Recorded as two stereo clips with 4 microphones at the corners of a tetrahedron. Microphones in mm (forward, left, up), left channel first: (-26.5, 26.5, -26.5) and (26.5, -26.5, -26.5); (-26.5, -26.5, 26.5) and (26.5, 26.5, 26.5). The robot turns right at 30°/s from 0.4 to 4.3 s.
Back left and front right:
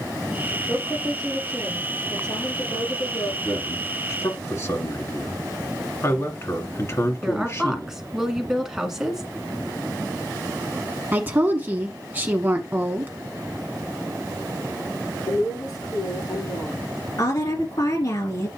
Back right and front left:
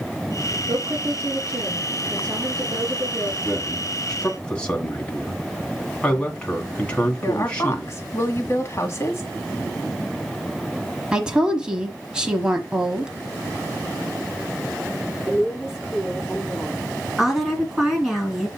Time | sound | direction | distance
0.7 | a woman speaking | 15° left | 4 m
3.4 | a man speaking | 130° left | 2 m
7.2 | a woman speaking | 125° right | 1.8 m
11.1 | a woman speaking | 20° right | 1.2 m
15.3 | a woman speaking | 125° left | 6.5 m
17.2 | a woman speaking | 130° left | 3 m